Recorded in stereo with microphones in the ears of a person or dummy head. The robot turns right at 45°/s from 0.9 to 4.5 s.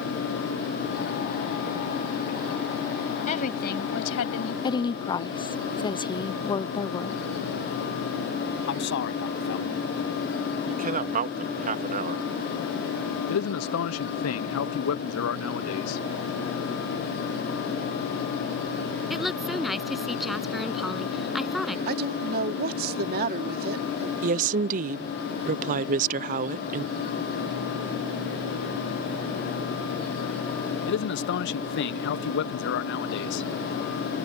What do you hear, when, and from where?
3.3 s a woman speaking: 40° left; by 4.5 s 95° left
4.6 s a woman speaking: 25° left (ahead or behind)
8.7 s a man speaking: 65° left (ahead or behind)
10.7 s a man speaking: 45° right (ahead or behind)
13.3 s a man speaking: 80° left
19.1 s a woman speaking: centre (ahead or behind)
21.9 s a woman speaking: 50° right (ahead or behind)
24.2 s a woman speaking: 40° right (ahead or behind)
30.9 s a man speaking: 65° left (ahead or behind)